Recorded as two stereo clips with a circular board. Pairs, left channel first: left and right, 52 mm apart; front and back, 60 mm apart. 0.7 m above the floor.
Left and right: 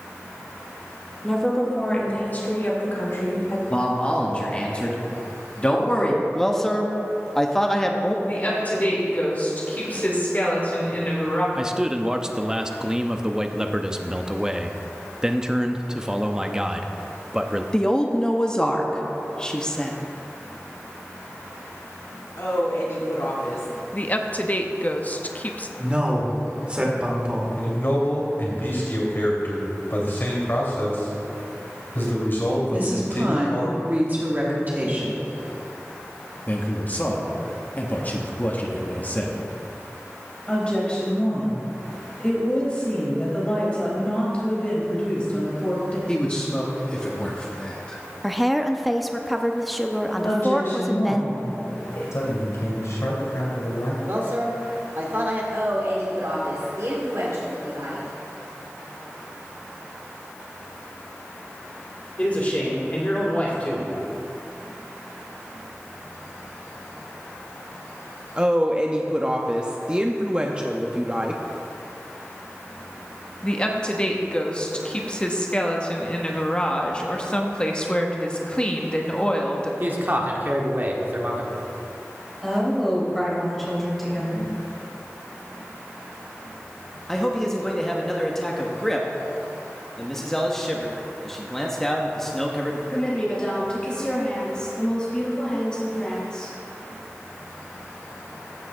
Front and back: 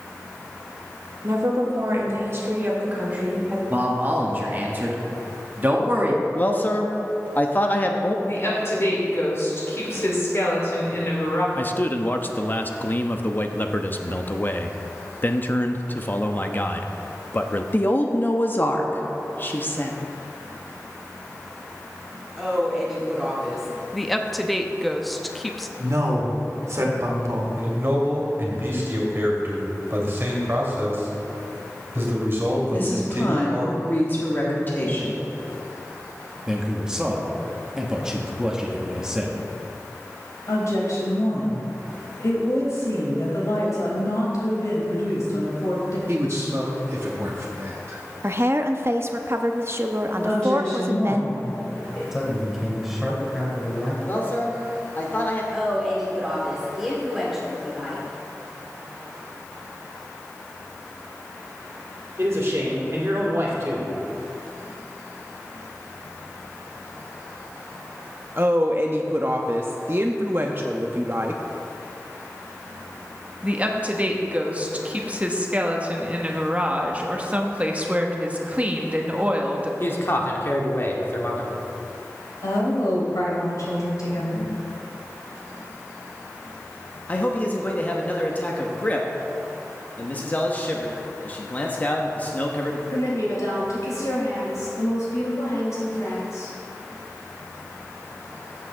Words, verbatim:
Never before in the history of the country had Bob Ollinger answered. Don't worry. Well, sir, I thought I had... The up-to-date ghost keeps his skeleton in a rock. I stood and watched the last gleam of the white leopardess melt away, then turned to follow my guide. But really... The old Noah's Ark, she said. Oh, Eddie put off this. The up-to-date ghost keeps... No, said Panton. A noble and bestial character, by the same process, is the result of... Missus Pine reads her reputation. Vancouver saw it and thought she was blushing at what he said. Objection one. It would seem that the lights ought not to have been produced on the fourth day. He would smoke if it weren't for that. Her hair and face were covered with sugar, and a fork was invented. Suddenly became a sharp crack of the lamp. Well, sir, I thought I had oh, Eddie put off this influential for the night. It is a shame, and your own wife, too. Oh, any good office, the influential, if you like. The up-to-date ghost keeps his skeleton in a garage or someplace where it is cleaned and oiled. He is caught and carried away with their mother. Oh, cried all the children together. I hope he isn't going to have another attack of grip. And Missus Ellis shivered as she glanced out at the snow-covered... Permit me, madame, to kiss your hands, the most beautiful hands in France.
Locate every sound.
1.2 s a woman speaking: straight behind, 2.0 m; by 3.6 s 110° left, 2.5 m
3.7 s a man speaking: 145° left, 1.5 m
6.3 s a man speaking: 15° left, 0.9 m
8.2 s a woman speaking: 35° left, 3 m
11.6 s a man speaking: 20° right, 0.6 m
17.7 s a woman speaking: 25° left, 0.9 m
22.4 s a woman speaking: 95° left, 1.7 m
23.9 s a woman speaking: 85° left, 0.7 m
25.8 s a man speaking: 155° right, 2 m
27.6 s a man speaking: 135° left, 2.5 m
32.7 s a woman speaking: 45° right, 1.6 m
36.5 s a man speaking: 105° left, 1.3 m
40.5 s a woman speaking: 25° left, 4 m
46.1 s a man speaking: 155° left, 1.0 m
48.2 s a woman speaking: straight behind, 0.7 m
50.2 s a woman speaking: 75° left, 3.5 m
52.1 s a man speaking: 95° left, 2.5 m
54.0 s a man speaking: 50° right, 1.9 m
55.5 s a woman speaking: 95° right, 1.7 m
62.2 s a man speaking: 145° left, 2.5 m
68.4 s a woman speaking: 155° right, 0.6 m
73.4 s a woman speaking: 140° left, 1.0 m
79.8 s a man speaking: 45° right, 1.5 m
82.4 s a woman speaking: straight ahead, 3.5 m
87.1 s a man speaking: 15° left, 1.0 m
92.9 s a woman speaking: 15° left, 4 m